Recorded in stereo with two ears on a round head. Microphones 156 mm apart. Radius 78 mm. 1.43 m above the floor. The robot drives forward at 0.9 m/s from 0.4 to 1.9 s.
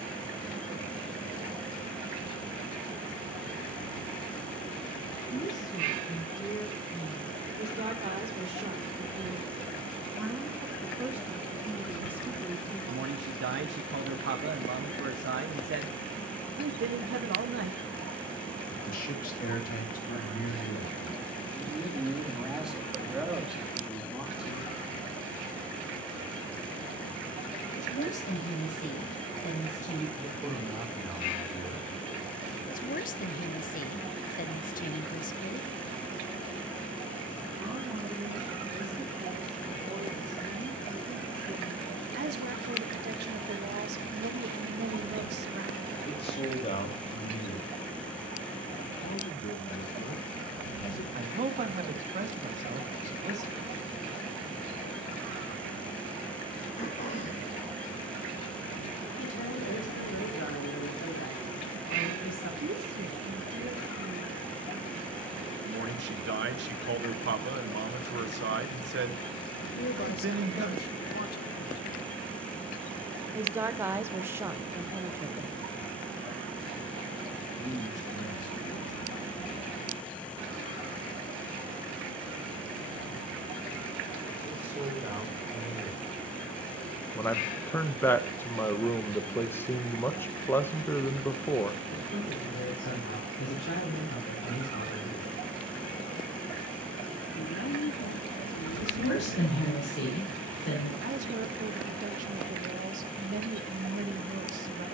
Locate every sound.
5.3 s a woman speaking: 25° left (ahead or behind), 2 m
7.6 s a woman speaking: 35° right (ahead or behind), 3.5 m
10.1 s a woman speaking: 10° right (ahead or behind), 3 m
12.9 s a man speaking: 70° right (ahead or behind), 1.0 m
18.7 s a man speaking: 50° left (ahead or behind), 2.5 m
21.5 s a man speaking: 5° right (ahead or behind), 2 m
27.7 s a woman speaking: 45° left (ahead or behind), 7.5 m
30.2 s a man speaking: centre (ahead or behind), 3.5 m
32.7 s a woman speaking: 50° left (ahead or behind), 0.7 m
37.6 s a woman speaking: 20° right (ahead or behind), 3 m
42.1 s a woman speaking: 60° right (ahead or behind), 1.2 m
46.1 s a man speaking: 35° left (ahead or behind), 3 m
49.0 s a man speaking: 55° left (ahead or behind), 1.9 m
51.1 s a man speaking: 45° right (ahead or behind), 1.9 m
56.8 s throat clearing: 40° left (ahead or behind), 5.5 m
59.2 s a woman speaking: 80° left, 3.5 m
62.6 s a woman speaking: 60° right (ahead or behind), 1.2 m
65.7 s a man speaking: 70° right (ahead or behind), 1.3 m
69.7 s a woman speaking: 60° left (ahead or behind), 0.8 m
73.3 s a woman speaking: 15° right (ahead or behind), 0.7 m
77.6 s a man speaking: 80° left, 5 m
84.5 s a man speaking: 10° right (ahead or behind), 4 m
87.2 s a man speaking: 15° left (ahead or behind), 0.8 m
91.9 s a man speaking: 60° left (ahead or behind), 5 m
97.3 s a woman speaking: 75° left (ahead or behind), 0.8 m
98.8 s a woman speaking: 75° left (ahead or behind), 5 m
101.0 s a woman speaking: 45° right (ahead or behind), 0.8 m